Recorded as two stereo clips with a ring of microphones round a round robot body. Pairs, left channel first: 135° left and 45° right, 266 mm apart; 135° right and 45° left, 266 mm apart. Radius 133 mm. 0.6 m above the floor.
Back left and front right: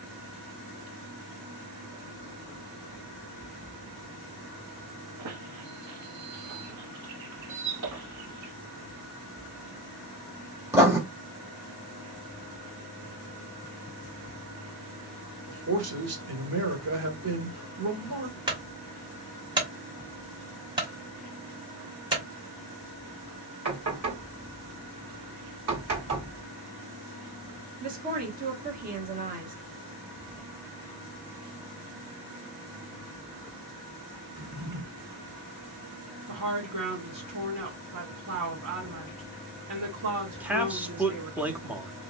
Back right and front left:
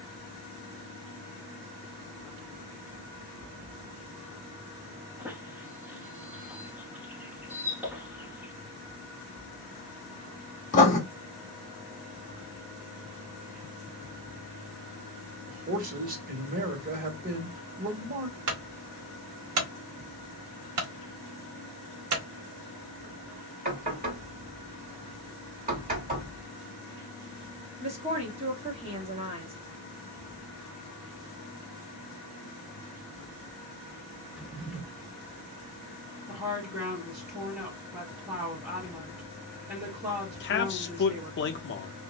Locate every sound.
5.2 s a squeak: 40° right, 0.9 m
10.7 s writing: 115° right, 1.3 m
15.5 s a man speaking: 10° right, 1.8 m
18.5 s a clunk: 25° left, 1.6 m
23.6 s knocking: 15° right, 2 m
27.8 s a woman speaking: 10° right, 1.0 m
34.4 s a drawer: 45° right, 1.9 m
36.3 s a woman speaking: 35° right, 1.7 m
40.4 s a man speaking: 125° right, 0.7 m